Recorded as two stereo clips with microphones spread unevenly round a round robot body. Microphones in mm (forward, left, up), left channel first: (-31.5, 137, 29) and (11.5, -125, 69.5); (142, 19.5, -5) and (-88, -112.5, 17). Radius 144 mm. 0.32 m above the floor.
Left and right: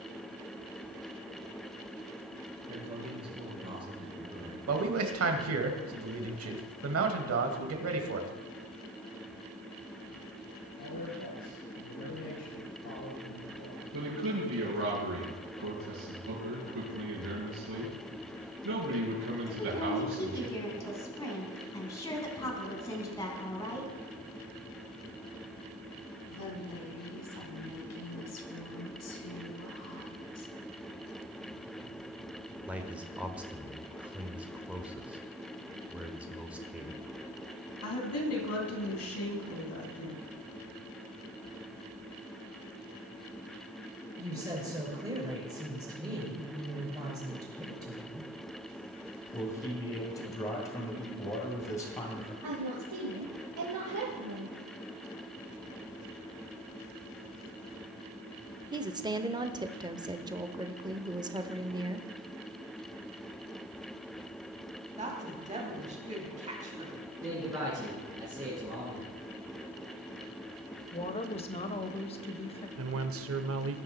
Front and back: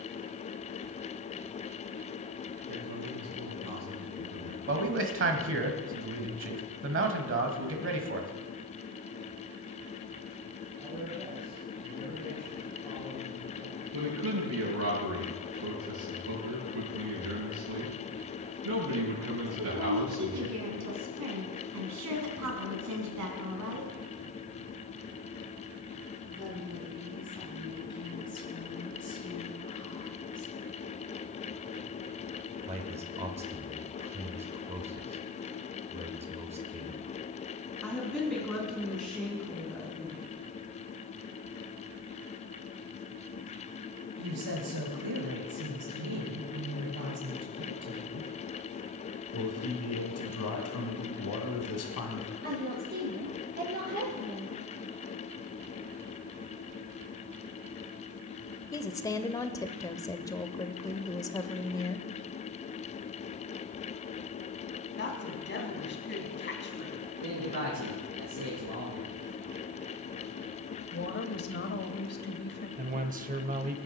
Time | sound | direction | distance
2.7 | a man speaking | 150° right | 6 m
4.7 | a man speaking | 115° right | 1.9 m
10.8 | a man speaking | 115° left | 7.5 m
13.9 | a man speaking | 125° right | 6.5 m
19.5 | a woman speaking | 175° left | 3 m
26.3 | a woman speaking | 105° left | 3.5 m
32.7 | a man speaking | straight behind | 1.4 m
37.8 | a woman speaking | 120° left | 3.5 m
44.2 | a woman speaking | 160° right | 6 m
49.3 | a man speaking | 25° left | 3 m
52.4 | a woman speaking | 95° right | 5 m
58.7 | a woman speaking | 5° right | 0.9 m
65.0 | a woman speaking | 15° right | 3 m
67.2 | a man speaking | 160° right | 3.5 m
70.9 | a woman speaking | 50° left | 1.3 m
72.8 | a man speaking | 100° right | 1.1 m